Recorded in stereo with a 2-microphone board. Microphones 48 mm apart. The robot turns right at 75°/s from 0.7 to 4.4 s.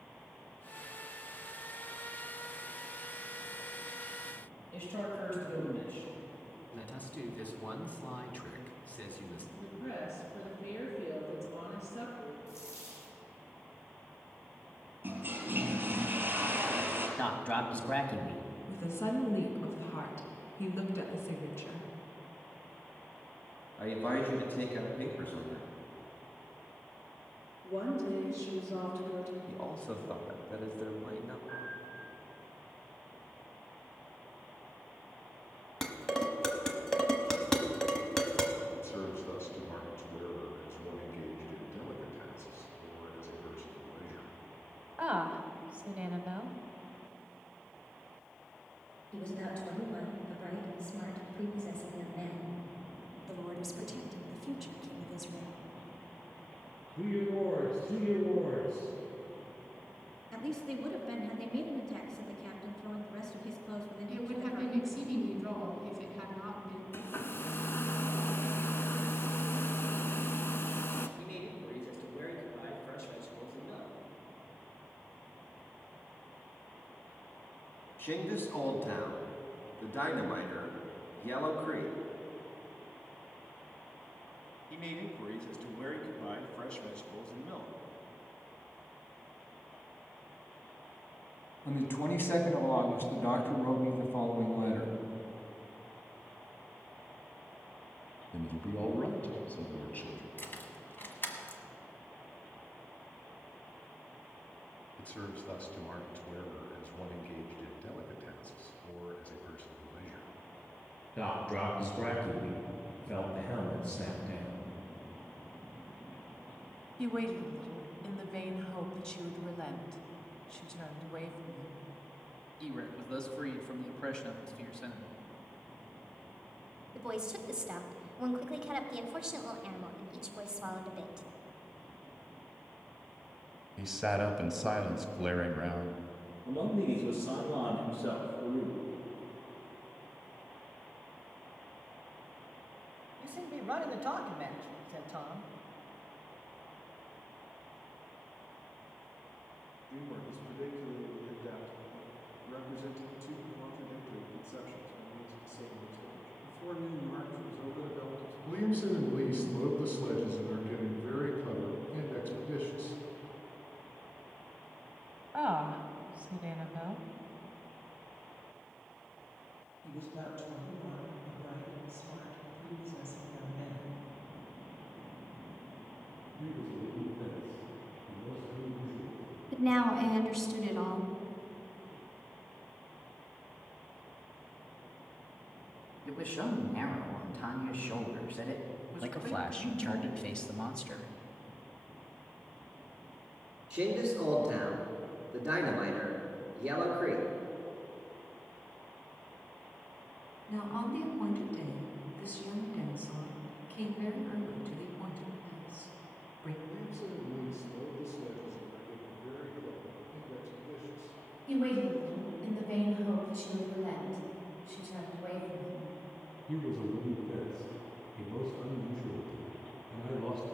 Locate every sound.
4.7 s a man speaking: 30° left (ahead or behind), 5 m
6.7 s a man speaking: 30° left (ahead or behind), 1.5 m
9.6 s a woman speaking: 65° left (ahead or behind), 5 m
12.5 s a dropped coin: 60° left (ahead or behind), 4.5 m
15.0 s a toilet flushing: 40° right (ahead or behind), 3 m
17.2 s a man speaking: 25° left (ahead or behind), 1.3 m
18.7 s a woman speaking: 60° left (ahead or behind), 2 m
23.8 s a man speaking: 35° left (ahead or behind), 1.4 m
27.6 s a woman speaking: 65° left (ahead or behind), 5 m
29.5 s a man speaking: 20° left (ahead or behind), 1.3 m
31.5 s a piano: 40° left (ahead or behind), 5 m
35.8 s dishes clattering: 10° left (ahead or behind), 1.0 m
38.8 s a man speaking: 60° left (ahead or behind), 3 m
45.0 s a woman speaking: 25° right (ahead or behind), 1.0 m
49.1 s a woman speaking: 25° left (ahead or behind), 4.5 m
53.3 s a woman speaking: centre (ahead or behind), 1.9 m
57.0 s a man speaking: 25° left (ahead or behind), 3.5 m
60.3 s a woman speaking: 10° left (ahead or behind), 2.5 m
64.1 s a woman speaking: centre (ahead or behind), 3 m
66.9 s a hair dryer: 50° left (ahead or behind), 0.7 m
71.2 s a man speaking: 50° left (ahead or behind), 3.5 m
78.0 s a man speaking: 45° left (ahead or behind), 1.8 m
84.7 s a man speaking: 20° left (ahead or behind), 1.5 m
91.7 s a man speaking: 50° left (ahead or behind), 1.7 m
98.3 s a man speaking: 35° left (ahead or behind), 1.3 m
100.4 s keys jangling: 40° left (ahead or behind), 1.1 m
105.0 s a man speaking: 30° left (ahead or behind), 1.5 m
111.2 s a man speaking: 30° left (ahead or behind), 4.5 m
117.0 s a woman speaking: 15° left (ahead or behind), 1.1 m
122.6 s a man speaking: 15° left (ahead or behind), 1.1 m
127.0 s a woman speaking: 15° right (ahead or behind), 1.0 m
133.8 s a man speaking: 5° right (ahead or behind), 1.1 m
136.4 s a man speaking: 55° left (ahead or behind), 2.5 m
143.2 s a man speaking: 20° right (ahead or behind), 1.2 m
149.9 s a man speaking: 65° left (ahead or behind), 3 m
156.4 s a man speaking: 60° left (ahead or behind), 2.5 m
158.4 s a man speaking: 40° left (ahead or behind), 2 m
165.3 s a woman speaking: 25° right (ahead or behind), 1.1 m
169.8 s a woman speaking: 40° left (ahead or behind), 5 m
176.4 s a man speaking: 35° left (ahead or behind), 4 m
179.5 s a woman speaking: 5° left (ahead or behind), 1.7 m
186.1 s a man speaking: 30° left (ahead or behind), 1.8 m
189.0 s a man speaking: 20° left (ahead or behind), 0.9 m
193.7 s a man speaking: 15° right (ahead or behind), 2 m
200.5 s a woman speaking: 40° left (ahead or behind), 2 m
206.6 s a man speaking: 60° left (ahead or behind), 4 m
211.5 s a woman speaking: 40° left (ahead or behind), 5.5 m
216.5 s a man speaking: 15° left (ahead or behind), 2 m